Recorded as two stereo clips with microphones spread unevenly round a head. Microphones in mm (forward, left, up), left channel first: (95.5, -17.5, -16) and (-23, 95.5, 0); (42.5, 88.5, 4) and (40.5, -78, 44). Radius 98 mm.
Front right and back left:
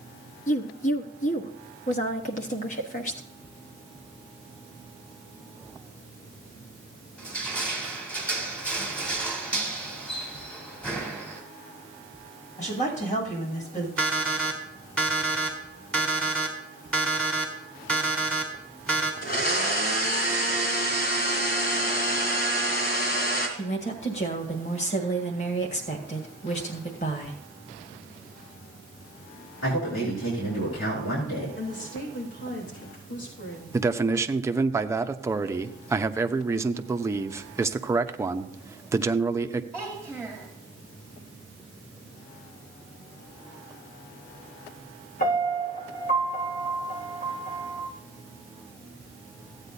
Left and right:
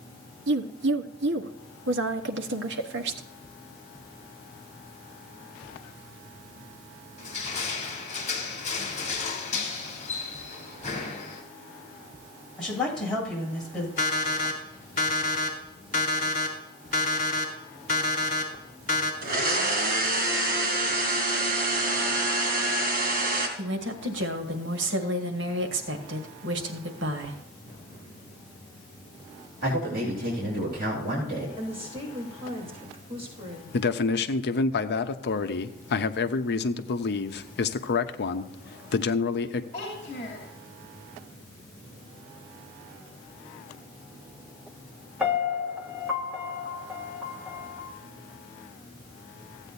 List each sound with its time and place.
0.5 s a woman speaking: 100° right, 1.1 m
7.2 s crushing: 40° left, 3.5 m
12.6 s a woman speaking: straight ahead, 7.5 m
14.0 s an alarm clock: 45° left, 3.5 m
19.2 s a blender: 85° right, 3 m
23.6 s a woman speaking: 100° right, 1.6 m
29.6 s a man speaking: 55° right, 4.5 m
31.6 s a woman speaking: 35° right, 3.5 m
33.7 s a man speaking: 65° left, 0.9 m
39.7 s a child speaking: 40° left, 3 m
45.2 s a piano: 5° right, 2.5 m